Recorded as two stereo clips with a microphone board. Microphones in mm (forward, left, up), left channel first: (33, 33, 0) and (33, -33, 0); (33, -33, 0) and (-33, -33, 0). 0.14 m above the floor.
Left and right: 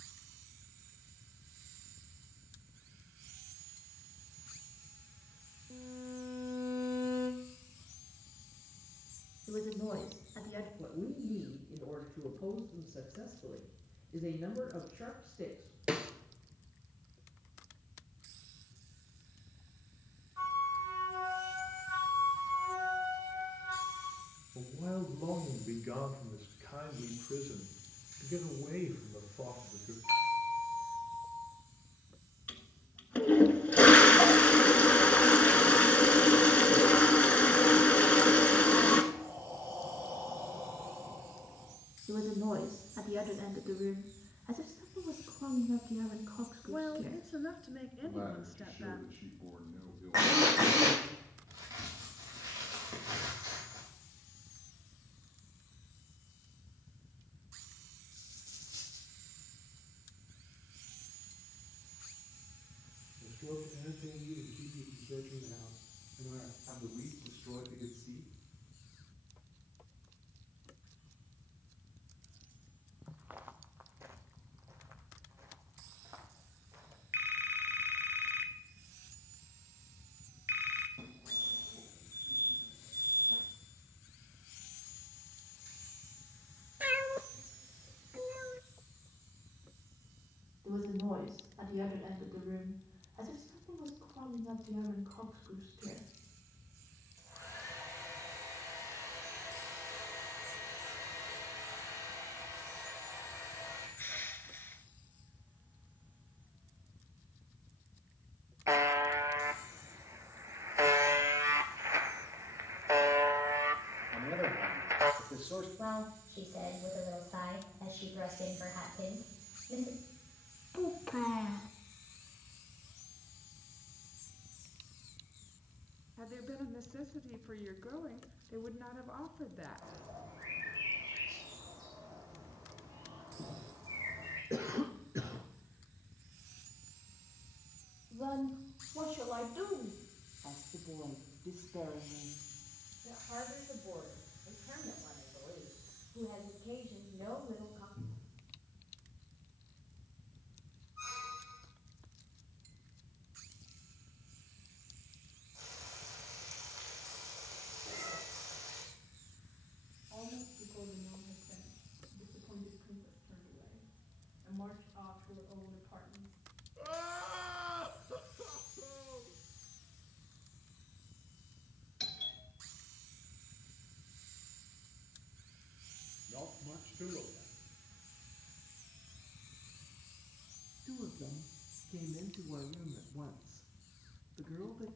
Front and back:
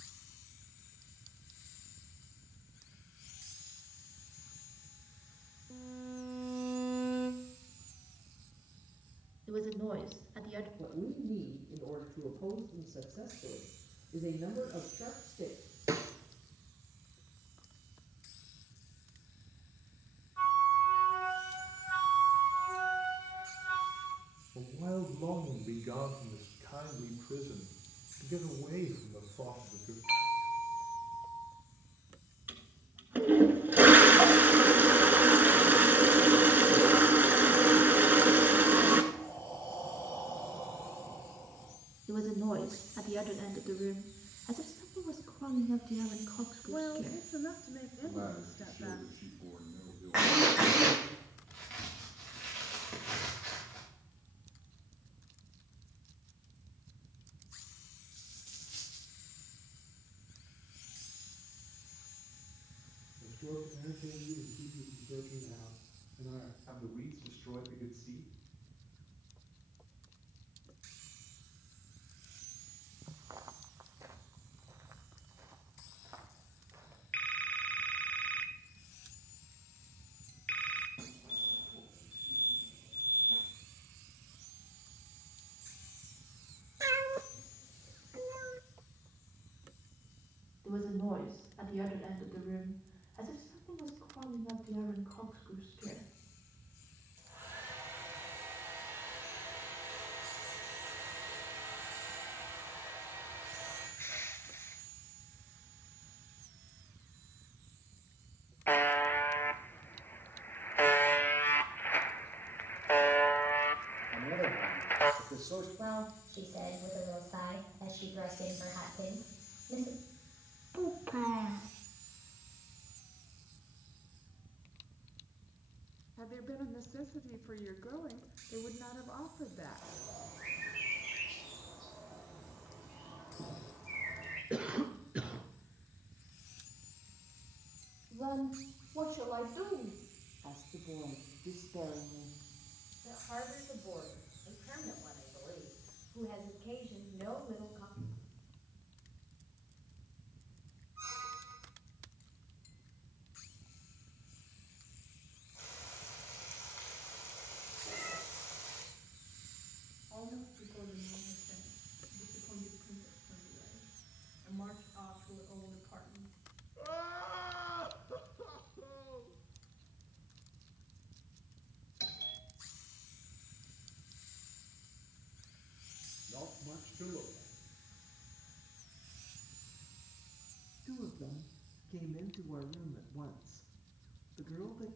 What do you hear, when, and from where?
5.7 s a violin: 110° right, 1.1 m
9.5 s a woman speaking: 115° left, 1.8 m
10.8 s a woman speaking: 150° right, 2.5 m
15.9 s a snare drum: 160° right, 1.2 m
20.4 s a flute: 65° right, 7.5 m
24.6 s a man speaking: 155° right, 3 m
30.0 s a bell: 115° right, 3 m
32.5 s a toilet flushing: 145° left, 1.3 m
39.1 s breathing: 50° right, 3 m
42.1 s a woman speaking: 75° right, 1.3 m
46.6 s a woman speaking: 5° right, 1.5 m
48.0 s a man speaking: 150° right, 4.5 m
50.1 s a drill: 100° right, 5.5 m
51.5 s a crack: 75° right, 7.5 m
58.1 s a dropped coin: 85° right, 8 m
63.2 s a man speaking: 150° right, 3 m
66.7 s a man speaking: 85° right, 9.5 m
73.0 s footsteps: 165° right, 0.7 m; by 77.0 s 130° right, 4.5 m
77.1 s a phone ringing: 60° right, 0.9 m
81.0 s a fire alarm: 115° right, 5.5 m
86.8 s a cat meowing: 150° right, 0.5 m
90.6 s a woman speaking: 70° right, 7.5 m
97.2 s a hair dryer: 125° right, 4 m
104.0 s crushing: 40° left, 0.7 m
108.7 s a buzzer: 55° right, 0.7 m
114.1 s a man speaking: 165° right, 4.5 m
115.8 s a woman speaking: 140° right, 5.5 m
120.7 s a child speaking: 170° left, 1.1 m
126.2 s a woman speaking: 15° right, 1.4 m
129.8 s a bird: 85° right, 8.5 m
134.5 s a cough: 110° right, 2.0 m
138.1 s a woman speaking: 145° right, 3.5 m
143.0 s a woman speaking: 85° right, 9.5 m
148.0 s a cupboard door: 90° right, 4 m
151.0 s a squeak: 130° right, 5 m
155.6 s frying: 55° right, 5.5 m
157.8 s a cat meowing: 75° right, 10 m
160.1 s a woman speaking: 95° right, 9 m
166.8 s crying: 25° right, 0.9 m
172.0 s a doorbell: 10° left, 2.5 m
176.3 s a man speaking: 145° right, 3 m
180.8 s a woman speaking: 35° right, 1.5 m